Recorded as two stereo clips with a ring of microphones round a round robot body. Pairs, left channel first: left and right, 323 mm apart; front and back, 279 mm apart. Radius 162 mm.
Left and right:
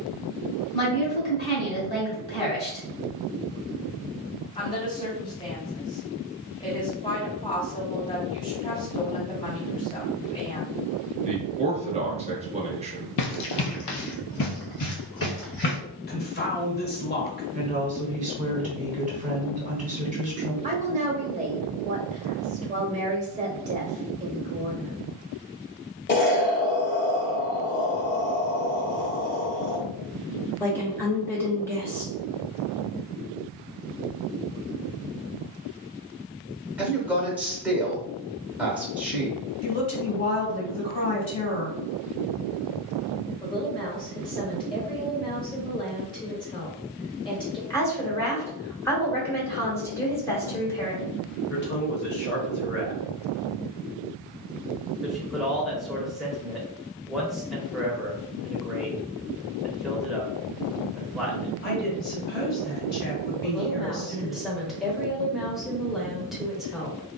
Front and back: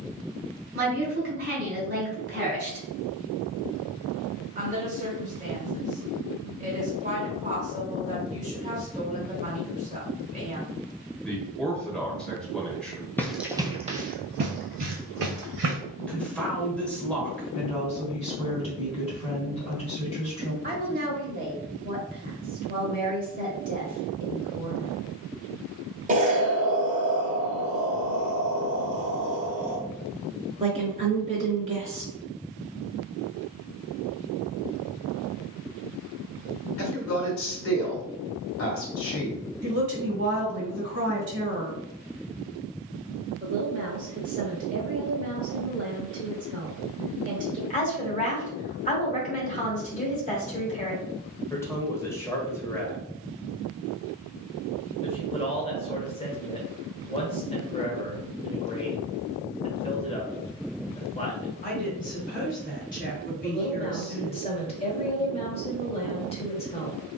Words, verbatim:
My beautiful companion at length perished. Under the circumstances, it is quite possible that you should have stolen the money yourself, and the orthodox explanation. Confound this lock. And also do you swear to be a good friend unto Sir Tristram? I will now relate what passed while Mary sat death in the corner. Like an unbidden guest. Have you got it still? Asked she. He looked at me wildly with a cry of terror. The little mouse had summoned every other mouse in the land to its help. And to get, as for the raft, I will recommend Hans to do his best to repair it. Her tongue was as sharp as her wrath. But she put all that sort of sentiment once and forever in the grave and filled it up and flattened it. I didn't suppose that Jack would be here soon. The little mouse had summoned every other mouse in the land to its help.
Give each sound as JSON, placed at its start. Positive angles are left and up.
{"t": 0.7, "sound": "a woman speaking", "azimuth_deg": 155, "distance_m": 1.9}
{"t": 4.5, "sound": "a woman speaking", "azimuth_deg": 150, "distance_m": 1.5}
{"t": 11.2, "sound": "a man speaking", "azimuth_deg": -80, "distance_m": 0.9}
{"t": 13.2, "sound": "running footsteps", "azimuth_deg": 85, "distance_m": 0.6}
{"t": 16.1, "sound": "a man speaking", "azimuth_deg": 80, "distance_m": 1.1}
{"t": 17.5, "sound": "a woman speaking", "azimuth_deg": -50, "distance_m": 1.4}
{"t": 20.6, "sound": "a woman speaking", "azimuth_deg": -145, "distance_m": 1.0}
{"t": 26.1, "sound": "an explosion", "azimuth_deg": 130, "distance_m": 1.4}
{"t": 30.6, "sound": "a woman speaking", "azimuth_deg": 165, "distance_m": 0.9}
{"t": 36.8, "sound": "a man speaking", "azimuth_deg": -5, "distance_m": 1.2}
{"t": 39.6, "sound": "a woman speaking", "azimuth_deg": 145, "distance_m": 2.0}
{"t": 43.4, "sound": "a woman speaking", "azimuth_deg": 155, "distance_m": 1.0}
{"t": 47.7, "sound": "a woman speaking", "azimuth_deg": 20, "distance_m": 1.5}
{"t": 51.5, "sound": "a man speaking", "azimuth_deg": 75, "distance_m": 1.2}
{"t": 55.0, "sound": "a man speaking", "azimuth_deg": -5, "distance_m": 0.9}
{"t": 61.6, "sound": "a woman speaking", "azimuth_deg": 45, "distance_m": 1.8}
{"t": 63.4, "sound": "a woman speaking", "azimuth_deg": 0, "distance_m": 1.0}